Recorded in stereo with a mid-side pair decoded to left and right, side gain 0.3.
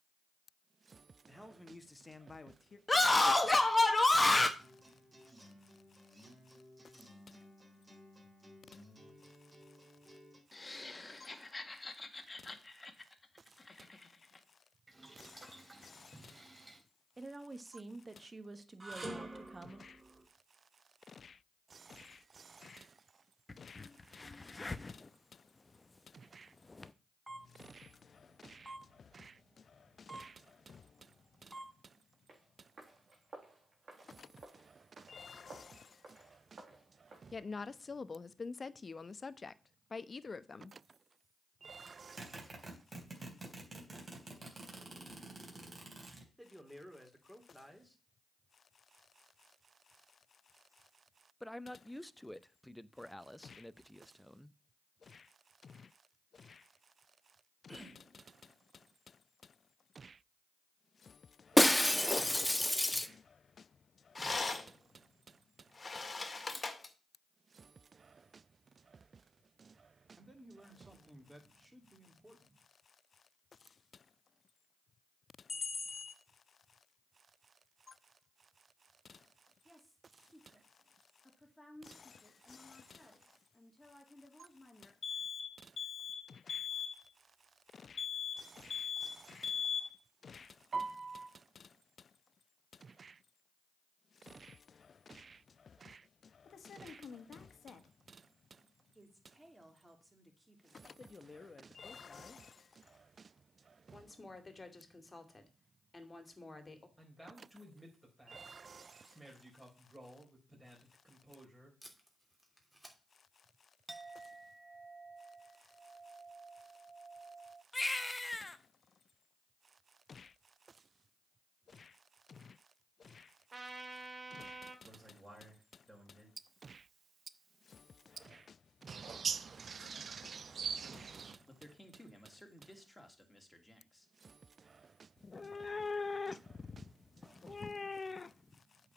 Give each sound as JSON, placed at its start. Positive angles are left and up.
{"t": 1.2, "sound": "a man speaking", "azimuth_deg": -5, "distance_m": 2.0}
{"t": 2.9, "sound": "a scream", "azimuth_deg": 25, "distance_m": 1.5}
{"t": 4.6, "sound": "a guitar", "azimuth_deg": -30, "distance_m": 4.0}
{"t": 10.5, "sound": "laughter", "azimuth_deg": 25, "distance_m": 1.8}
{"t": 14.9, "sound": "boiling", "azimuth_deg": -25, "distance_m": 3.5}
{"t": 17.2, "sound": "a woman speaking", "azimuth_deg": -35, "distance_m": 1.3}
{"t": 18.8, "sound": "dishes clattering", "azimuth_deg": -40, "distance_m": 3.0}
{"t": 23.5, "sound": "a crack", "azimuth_deg": 25, "distance_m": 0.7}
{"t": 27.3, "sound": "a camera shutter", "azimuth_deg": -10, "distance_m": 2.5}
{"t": 32.3, "sound": "footsteps", "azimuth_deg": -50, "distance_m": 3.5}
{"t": 37.3, "sound": "a woman speaking", "azimuth_deg": 40, "distance_m": 0.9}
{"t": 41.9, "sound": "a zipper", "azimuth_deg": -35, "distance_m": 3.5}
{"t": 46.4, "sound": "a man speaking", "azimuth_deg": -5, "distance_m": 3.0}
{"t": 51.4, "sound": "a man speaking", "azimuth_deg": 5, "distance_m": 0.7}
{"t": 57.7, "sound": "throat clearing", "azimuth_deg": -10, "distance_m": 3.0}
{"t": 61.6, "sound": "breaking glass", "azimuth_deg": 5, "distance_m": 0.8}
{"t": 64.2, "sound": "a rattle", "azimuth_deg": 35, "distance_m": 1.8}
{"t": 70.2, "sound": "a man speaking", "azimuth_deg": -15, "distance_m": 3.0}
{"t": 75.5, "sound": "a bell", "azimuth_deg": 45, "distance_m": 1.7}
{"t": 79.7, "sound": "a woman speaking", "azimuth_deg": 10, "distance_m": 2.5}
{"t": 85.0, "sound": "an alarm", "azimuth_deg": 60, "distance_m": 1.7}
{"t": 90.7, "sound": "a piano", "azimuth_deg": -55, "distance_m": 2.5}
{"t": 96.5, "sound": "a woman speaking", "azimuth_deg": 70, "distance_m": 1.6}
{"t": 99.0, "sound": "a woman speaking", "azimuth_deg": -15, "distance_m": 3.0}
{"t": 101.0, "sound": "a man speaking", "azimuth_deg": 40, "distance_m": 0.9}
{"t": 103.9, "sound": "a woman speaking", "azimuth_deg": 30, "distance_m": 2.5}
{"t": 107.0, "sound": "a man speaking", "azimuth_deg": -15, "distance_m": 4.5}
{"t": 111.8, "sound": "tape being pulled", "azimuth_deg": -10, "distance_m": 3.0}
{"t": 113.9, "sound": "a clink", "azimuth_deg": -20, "distance_m": 0.9}
{"t": 117.7, "sound": "a baby crying", "azimuth_deg": 15, "distance_m": 1.1}
{"t": 123.5, "sound": "a trumpet", "azimuth_deg": -45, "distance_m": 2.0}
{"t": 124.8, "sound": "a man speaking", "azimuth_deg": -15, "distance_m": 5.0}
{"t": 126.4, "sound": "ticking", "azimuth_deg": -60, "distance_m": 0.5}
{"t": 128.9, "sound": "a bird", "azimuth_deg": -60, "distance_m": 0.6}
{"t": 131.5, "sound": "a man speaking", "azimuth_deg": 10, "distance_m": 2.5}
{"t": 135.2, "sound": "a cat meowing", "azimuth_deg": 35, "distance_m": 0.6}